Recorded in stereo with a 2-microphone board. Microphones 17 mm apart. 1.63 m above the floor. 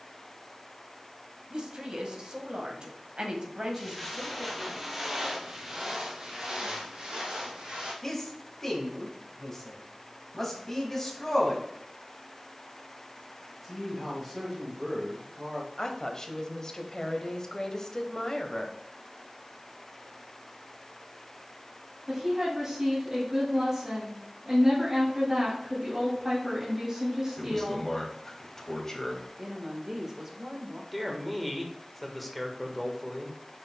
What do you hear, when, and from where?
1.5 s a woman speaking: 60° right (ahead or behind), 1.6 m
3.7 s footsteps: 5° left (ahead or behind), 2 m; by 7.9 s 65° right (ahead or behind), 4 m
8.0 s a man speaking: 20° left (ahead or behind), 1.8 m
13.6 s a man speaking: 20° right (ahead or behind), 2.0 m
15.8 s a woman speaking: 35° left (ahead or behind), 1.2 m
22.1 s a woman speaking: 25° right (ahead or behind), 2.5 m
27.4 s a man speaking: 20° left (ahead or behind), 2.0 m
29.4 s a woman speaking: 25° right (ahead or behind), 1.4 m
30.9 s a man speaking: 5° left (ahead or behind), 1.4 m